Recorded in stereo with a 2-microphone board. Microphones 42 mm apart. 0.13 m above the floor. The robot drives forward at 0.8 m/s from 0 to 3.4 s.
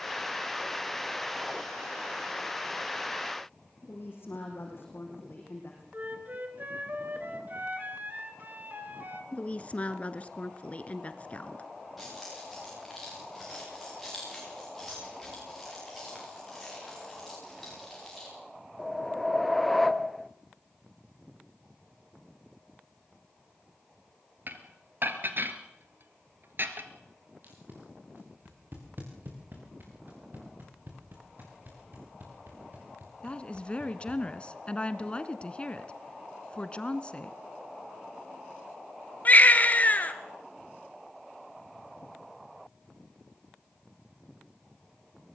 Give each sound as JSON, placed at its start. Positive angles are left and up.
{"t": 3.8, "sound": "a woman speaking", "side_deg": 50, "distance_m": 5.0}
{"t": 5.9, "sound": "a flute", "side_deg": -45, "distance_m": 2.0}
{"t": 9.3, "sound": "a woman speaking", "side_deg": 30, "distance_m": 1.5}
{"t": 12.0, "sound": "keys jangling", "side_deg": 5, "distance_m": 9.5}
{"t": 18.8, "sound": "a whoosh", "side_deg": 0, "distance_m": 0.6}
{"t": 24.5, "sound": "dishes clattering", "side_deg": -55, "distance_m": 1.7}
{"t": 27.4, "sound": "tape being pulled", "side_deg": -50, "distance_m": 5.5}
{"t": 33.2, "sound": "a woman speaking", "side_deg": 25, "distance_m": 1.1}
{"t": 39.2, "sound": "a baby crying", "side_deg": 40, "distance_m": 1.5}